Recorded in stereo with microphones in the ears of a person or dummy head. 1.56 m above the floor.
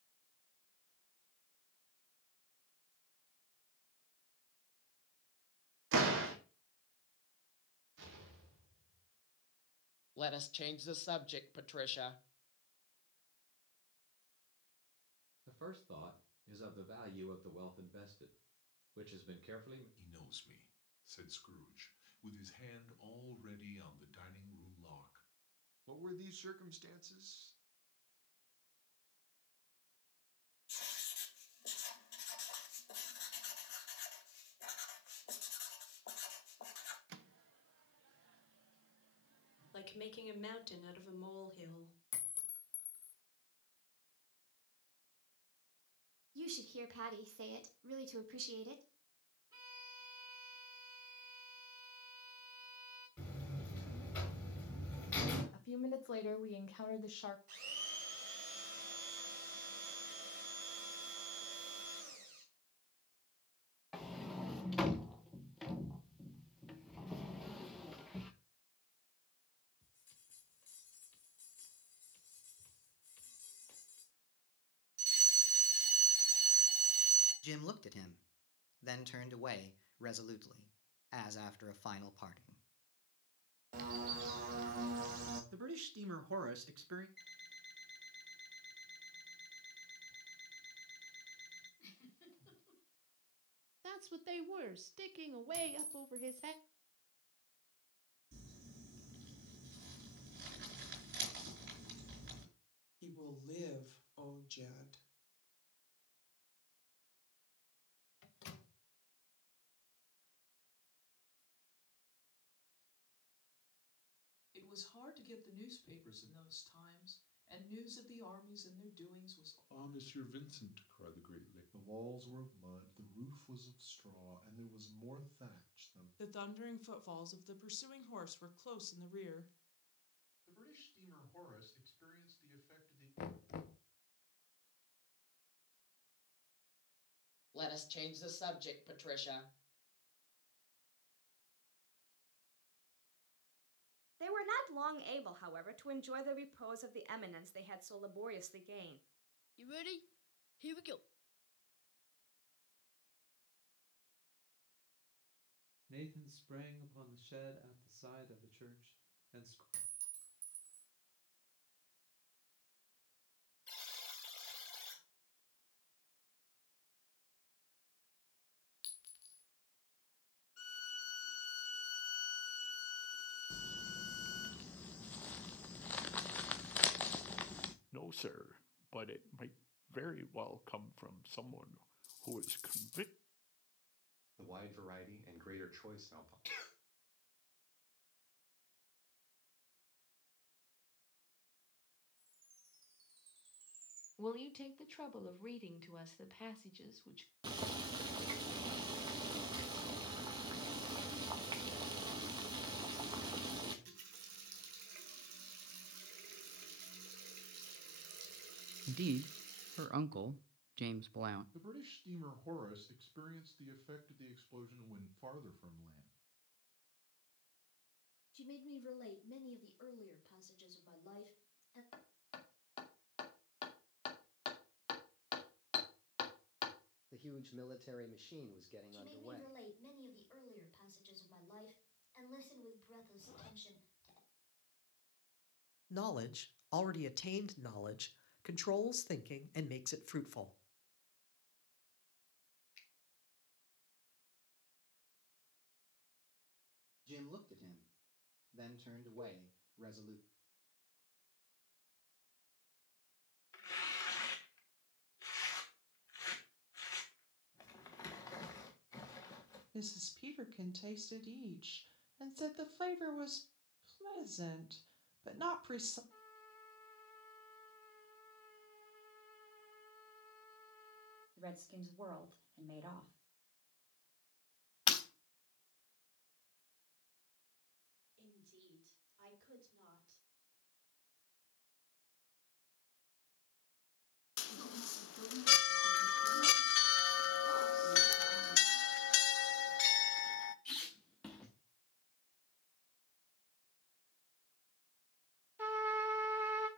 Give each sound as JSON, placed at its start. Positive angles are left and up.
{"t": 5.9, "sound": "a door slam", "side_deg": -75, "distance_m": 2.0}
{"t": 8.0, "sound": "an explosion", "side_deg": -65, "distance_m": 3.0}
{"t": 10.2, "sound": "a woman speaking", "side_deg": 40, "distance_m": 0.9}
{"t": 15.5, "sound": "a man speaking", "side_deg": -60, "distance_m": 1.7}
{"t": 20.0, "sound": "a man speaking", "side_deg": 65, "distance_m": 2.5}
{"t": 25.9, "sound": "a man speaking", "side_deg": -75, "distance_m": 1.2}
{"t": 30.7, "sound": "writing", "side_deg": 55, "distance_m": 2.0}
{"t": 37.1, "sound": "a microwave", "side_deg": -65, "distance_m": 0.8}
{"t": 39.7, "sound": "a woman speaking", "side_deg": 70, "distance_m": 3.5}
{"t": 42.1, "sound": "a clink", "side_deg": 15, "distance_m": 1.2}
{"t": 46.4, "sound": "a woman speaking", "side_deg": -70, "distance_m": 1.9}
{"t": 49.5, "sound": "a violin", "side_deg": -15, "distance_m": 2.5}
{"t": 53.2, "sound": "a buzzer", "side_deg": 10, "distance_m": 5.0}
{"t": 55.5, "sound": "a woman speaking", "side_deg": 65, "distance_m": 1.1}
{"t": 57.5, "sound": "a blender", "side_deg": -40, "distance_m": 1.8}
{"t": 63.9, "sound": "a sliding door", "side_deg": 0, "distance_m": 1.2}
{"t": 69.8, "sound": "a bell", "side_deg": 15, "distance_m": 1.4}
{"t": 75.0, "sound": "a fire alarm", "side_deg": -45, "distance_m": 2.5}
{"t": 77.4, "sound": "a man speaking", "side_deg": 75, "distance_m": 1.2}
{"t": 83.7, "sound": "a bird", "side_deg": -50, "distance_m": 1.2}
{"t": 85.5, "sound": "a man speaking", "side_deg": -80, "distance_m": 1.6}
{"t": 87.2, "sound": "an alarm clock", "side_deg": 0, "distance_m": 4.5}
{"t": 91.8, "sound": "a giggle", "side_deg": 15, "distance_m": 5.0}
{"t": 93.8, "sound": "a woman speaking", "side_deg": -35, "distance_m": 0.7}
{"t": 95.5, "sound": "a clink", "side_deg": -70, "distance_m": 3.0}
{"t": 98.3, "sound": "crumpling", "side_deg": -55, "distance_m": 4.5}
{"t": 103.0, "sound": "a woman speaking", "side_deg": 80, "distance_m": 3.5}
{"t": 108.2, "sound": "a microwave", "side_deg": 70, "distance_m": 1.4}
{"t": 114.5, "sound": "a woman speaking", "side_deg": 20, "distance_m": 5.0}
{"t": 119.7, "sound": "a man speaking", "side_deg": 55, "distance_m": 2.5}
{"t": 121.7, "sound": "a man speaking", "side_deg": -25, "distance_m": 2.5}
{"t": 126.2, "sound": "a woman speaking", "side_deg": 70, "distance_m": 1.6}
{"t": 130.5, "sound": "a man speaking", "side_deg": 15, "distance_m": 5.0}
{"t": 133.2, "sound": "knocking", "side_deg": 45, "distance_m": 0.7}
{"t": 137.5, "sound": "a woman speaking", "side_deg": 25, "distance_m": 3.0}
{"t": 144.2, "sound": "a woman speaking", "side_deg": -60, "distance_m": 1.0}
{"t": 149.6, "sound": "a child speaking", "side_deg": 55, "distance_m": 0.5}
{"t": 155.9, "sound": "a man speaking", "side_deg": -50, "distance_m": 1.2}
{"t": 159.7, "sound": "a clink", "side_deg": -55, "distance_m": 1.6}
{"t": 163.7, "sound": "a buzzer", "side_deg": 5, "distance_m": 4.5}
{"t": 168.8, "sound": "a clink", "side_deg": 20, "distance_m": 0.8}
{"t": 170.6, "sound": "a violin", "side_deg": 85, "distance_m": 3.5}
{"t": 173.5, "sound": "crumpling", "side_deg": 10, "distance_m": 1.0}
{"t": 177.9, "sound": "a man speaking", "side_deg": 10, "distance_m": 0.6}
{"t": 182.0, "sound": "a dropped coin", "side_deg": 60, "distance_m": 2.5}
{"t": 184.4, "sound": "a man speaking", "side_deg": -20, "distance_m": 2.5}
{"t": 186.4, "sound": "a cough", "side_deg": 15, "distance_m": 2.5}
{"t": 192.2, "sound": "a chime", "side_deg": -60, "distance_m": 4.5}
{"t": 194.2, "sound": "a woman speaking", "side_deg": 5, "distance_m": 1.9}
{"t": 197.4, "sound": "boiling", "side_deg": -20, "distance_m": 1.1}
{"t": 203.8, "sound": "a running tap", "side_deg": -55, "distance_m": 1.3}
{"t": 208.9, "sound": "a man speaking", "side_deg": -55, "distance_m": 0.6}
{"t": 211.5, "sound": "a man speaking", "side_deg": -25, "distance_m": 1.3}
{"t": 218.3, "sound": "a woman speaking", "side_deg": 75, "distance_m": 2.5}
{"t": 221.9, "sound": "hammering", "side_deg": 35, "distance_m": 2.5}
{"t": 227.1, "sound": "a man speaking", "side_deg": 0, "distance_m": 1.1}
{"t": 228.9, "sound": "a woman speaking", "side_deg": 10, "distance_m": 5.0}
{"t": 233.2, "sound": "a zipper", "side_deg": 35, "distance_m": 1.2}
{"t": 235.9, "sound": "a man speaking", "side_deg": 65, "distance_m": 0.9}
{"t": 242.8, "sound": "a finger snap", "side_deg": 45, "distance_m": 2.0}
{"t": 247.1, "sound": "a man speaking", "side_deg": -30, "distance_m": 2.5}
{"t": 249.2, "sound": "a cowbell", "side_deg": 65, "distance_m": 3.0}
{"t": 253.5, "sound": "tearing paper", "side_deg": 20, "distance_m": 1.6}
{"t": 259.7, "sound": "a woman speaking", "side_deg": -30, "distance_m": 1.5}
{"t": 266.1, "sound": "a trumpet", "side_deg": 10, "distance_m": 4.0}
{"t": 271.4, "sound": "a woman speaking", "side_deg": -20, "distance_m": 2.5}
{"t": 274.9, "sound": "breaking glass", "side_deg": 35, "distance_m": 4.0}
{"t": 278.2, "sound": "a woman speaking", "side_deg": -60, "distance_m": 4.5}
{"t": 284.4, "sound": "a chime", "side_deg": 75, "distance_m": 0.9}
{"t": 290.6, "sound": "a squeak", "side_deg": 10, "distance_m": 1.1}
{"t": 295.6, "sound": "a trumpet", "side_deg": -10, "distance_m": 3.0}